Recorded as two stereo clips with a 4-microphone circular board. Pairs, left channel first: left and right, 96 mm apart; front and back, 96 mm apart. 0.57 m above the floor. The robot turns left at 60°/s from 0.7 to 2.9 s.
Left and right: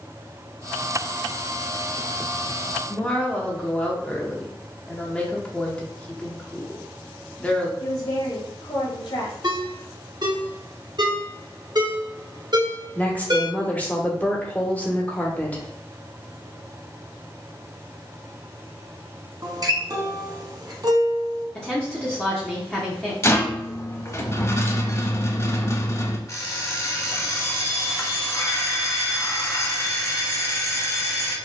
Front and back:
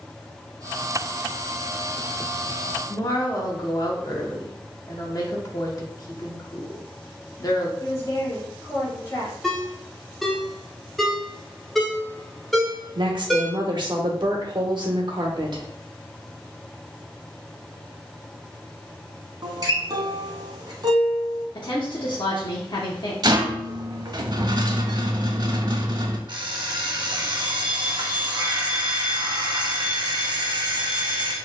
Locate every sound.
2.9 s a woman speaking: 20° left, 1.0 m; by 7.7 s 15° left, 1.0 m
7.8 s a woman speaking: 55° left, 2.5 m
9.4 s a ringtone: 85° right, 0.9 m
12.9 s a woman speaking: 160° left, 1.0 m
19.4 s a guitar: 135° right, 1.2 m
21.6 s a woman speaking: 10° left, 0.9 m
23.2 s a rattle: 145° left, 0.6 m
26.3 s an alarm clock: 145° left, 0.9 m